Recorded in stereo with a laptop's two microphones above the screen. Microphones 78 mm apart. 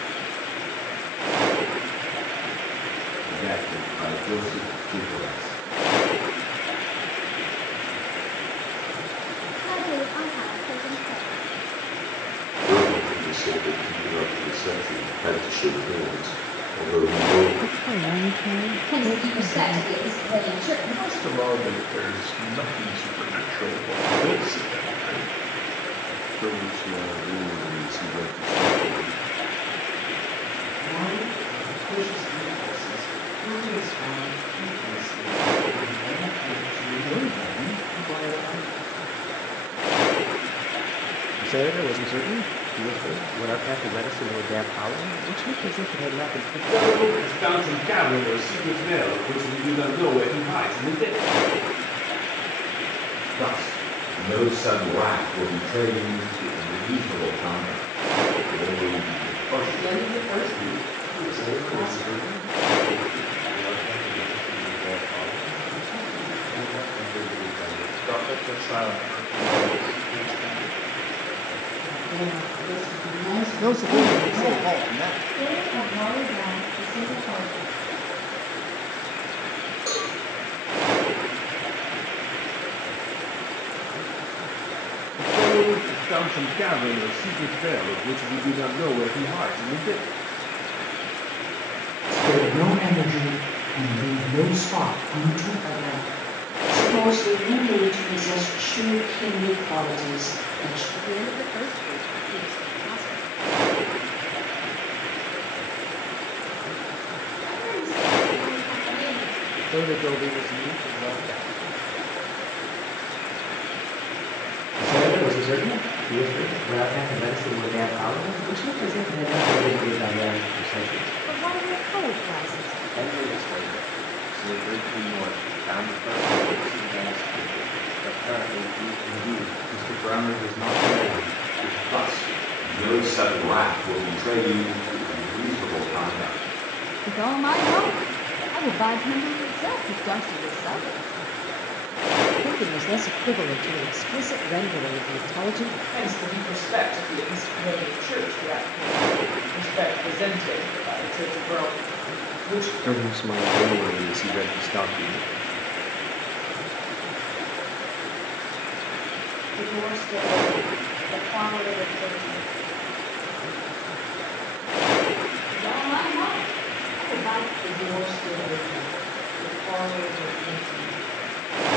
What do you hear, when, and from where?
3.2 s a man speaking: 30° right (ahead or behind), 5.5 m
9.6 s a woman speaking: 70° left (ahead or behind), 1.8 m
12.7 s a man speaking: 75° right (ahead or behind), 3 m
17.6 s a woman speaking: 20° right (ahead or behind), 0.6 m
18.9 s a woman speaking: 70° right (ahead or behind), 2 m
20.9 s a man speaking: 15° right (ahead or behind), 1.5 m
26.4 s a man speaking: 50° right (ahead or behind), 1.6 m
30.8 s a man speaking: 30° left (ahead or behind), 6.5 m
37.1 s a man speaking: 50° left (ahead or behind), 1.2 m
41.4 s a man speaking: 5° right (ahead or behind), 0.9 m
46.5 s a man speaking: centre (ahead or behind), 6.5 m
53.4 s a man speaking: 60° right (ahead or behind), 4 m
59.6 s a woman speaking: 70° right (ahead or behind), 4.5 m
61.2 s a man speaking: 45° left (ahead or behind), 2.5 m
68.0 s a man speaking: 25° right (ahead or behind), 2 m
71.8 s a woman speaking: 75° right (ahead or behind), 6 m
73.6 s a man speaking: 60° right (ahead or behind), 1.1 m
75.3 s a woman speaking: 35° left (ahead or behind), 4 m
79.9 s a cowbell: 55° right (ahead or behind), 5.5 m
85.2 s a man speaking: 45° right (ahead or behind), 1.1 m
92.1 s a woman speaking: 30° right (ahead or behind), 3 m
95.6 s a woman speaking: 10° left (ahead or behind), 2 m
101.0 s a woman speaking: 30° left (ahead or behind), 1.2 m
107.5 s a woman speaking: 40° left (ahead or behind), 8 m
109.6 s a man speaking: centre (ahead or behind), 1.4 m
114.8 s a man speaking: 5° left (ahead or behind), 6.5 m
121.3 s a woman speaking: 40° left (ahead or behind), 1.1 m
122.9 s a man speaking: 55° right (ahead or behind), 2.5 m
129.1 s a man speaking: 20° left (ahead or behind), 1.8 m
131.9 s a man speaking: 80° right, 7.5 m
137.1 s a woman speaking: 40° left (ahead or behind), 0.7 m
142.4 s a man speaking: 50° left (ahead or behind), 0.9 m
145.9 s a woman speaking: 40° right (ahead or behind), 5 m
152.8 s a man speaking: 5° left (ahead or behind), 1.0 m
159.6 s a woman speaking: 40° right (ahead or behind), 2.5 m
165.5 s a woman speaking: 50° left (ahead or behind), 3 m
167.6 s a woman speaking: 5° left (ahead or behind), 6.5 m